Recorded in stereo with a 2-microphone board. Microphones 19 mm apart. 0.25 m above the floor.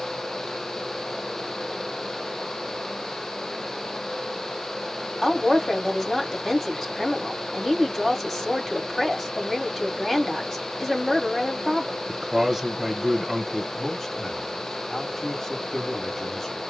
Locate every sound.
5.2 s a woman speaking: 15° left (ahead or behind), 1.6 m
12.1 s a man speaking: 20° right (ahead or behind), 1.9 m
13.8 s a man speaking: 15° left (ahead or behind), 1.3 m